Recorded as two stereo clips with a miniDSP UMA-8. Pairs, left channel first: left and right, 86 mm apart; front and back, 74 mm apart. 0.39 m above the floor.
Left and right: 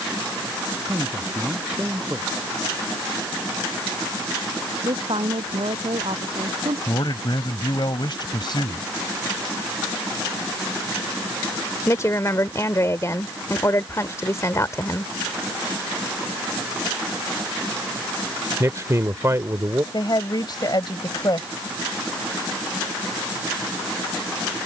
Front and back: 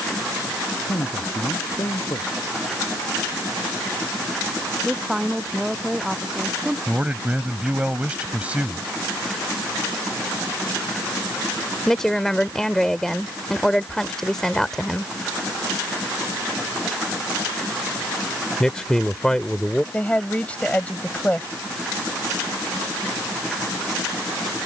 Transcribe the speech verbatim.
This final military officer... Nor did Grant and Buell wish to pursue. Mitchie remembered Andre again and ordered Punch to be sent out to him. Next came a fight with the wolf. They had reached the edge of the cliff.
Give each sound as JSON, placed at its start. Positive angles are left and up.
{"t": 0.9, "sound": "a man speaking", "azimuth_deg": -30}
{"t": 4.8, "sound": "a woman speaking", "azimuth_deg": -100}
{"t": 6.9, "sound": "a man speaking", "azimuth_deg": 110}
{"t": 11.9, "sound": "a woman speaking", "azimuth_deg": 80}
{"t": 18.6, "sound": "a man speaking", "azimuth_deg": -75}
{"t": 19.9, "sound": "a woman speaking", "azimuth_deg": 70}